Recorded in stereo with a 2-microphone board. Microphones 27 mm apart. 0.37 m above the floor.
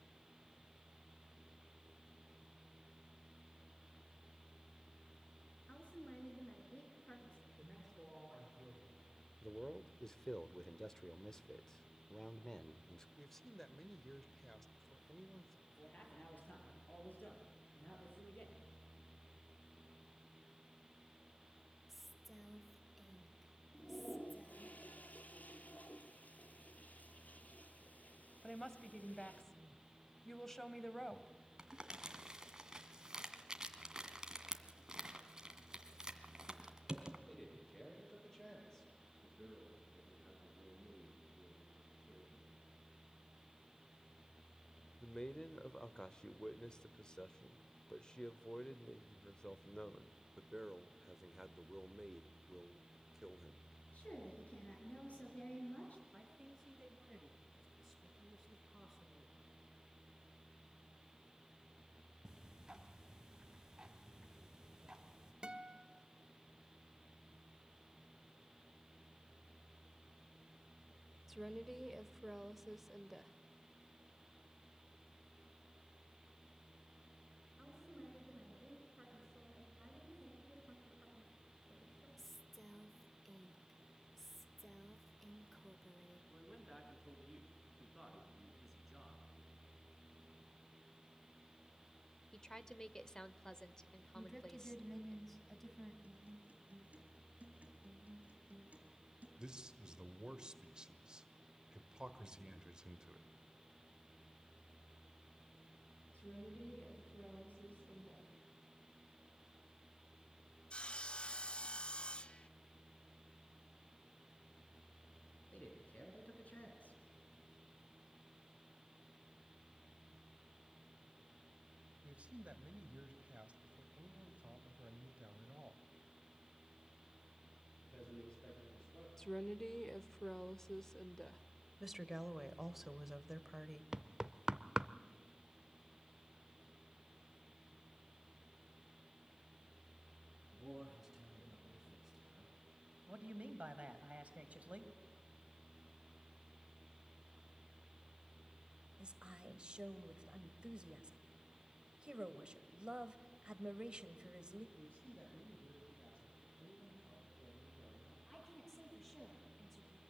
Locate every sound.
5.7 s a woman speaking: 45° left (ahead or behind), 5 m
7.6 s a man speaking: 5° left (ahead or behind), 7 m
9.4 s a man speaking: 20° left (ahead or behind), 0.8 m
13.2 s a man speaking: 10° left (ahead or behind), 1.0 m
15.7 s a man speaking: 80° left, 6.5 m
21.9 s a woman speaking: centre (ahead or behind), 2 m
23.7 s a toilet flushing: 85° left, 1.3 m
28.4 s a woman speaking: 10° left (ahead or behind), 1.8 m
31.6 s crumpling: 25° right (ahead or behind), 1.9 m
37.3 s a man speaking: 25° left (ahead or behind), 8 m
39.2 s a man speaking: 25° left (ahead or behind), 5.5 m
45.0 s a man speaking: 30° left (ahead or behind), 0.9 m
50.4 s a man speaking: 15° right (ahead or behind), 0.9 m
53.9 s a woman speaking: 55° left (ahead or behind), 5 m
56.1 s a man speaking: centre (ahead or behind), 6 m
62.2 s ticking: 25° right (ahead or behind), 2.5 m
65.4 s a guitar: 35° right (ahead or behind), 1.7 m
71.3 s a woman speaking: 5° right (ahead or behind), 1.0 m
77.6 s a woman speaking: 10° right (ahead or behind), 5 m
82.2 s a woman speaking: 10° left (ahead or behind), 0.9 m
86.3 s a man speaking: centre (ahead or behind), 5.5 m
92.3 s a woman speaking: 25° left (ahead or behind), 1.0 m
94.2 s a woman speaking: 5° left (ahead or behind), 3 m
96.0 s a guitar: 70° right (ahead or behind), 3.5 m
99.4 s a man speaking: 30° right (ahead or behind), 1.7 m
106.1 s a woman speaking: 75° left (ahead or behind), 9 m
110.7 s sawing: 40° left (ahead or behind), 0.5 m
115.5 s a man speaking: 75° left (ahead or behind), 4 m
122.0 s a man speaking: 55° right (ahead or behind), 1.6 m
127.8 s a man speaking: 35° left (ahead or behind), 9.5 m
129.2 s a woman speaking: 20° left (ahead or behind), 0.8 m
131.8 s a woman speaking: 10° right (ahead or behind), 1.4 m
133.9 s knocking: 20° right (ahead or behind), 0.7 m
140.5 s a man speaking: 15° right (ahead or behind), 3.5 m
143.1 s a man speaking: 60° right (ahead or behind), 2.5 m
149.0 s a woman speaking: 35° right (ahead or behind), 1.6 m
154.8 s a man speaking: 55° left (ahead or behind), 9 m
158.2 s a woman speaking: 15° left (ahead or behind), 7.5 m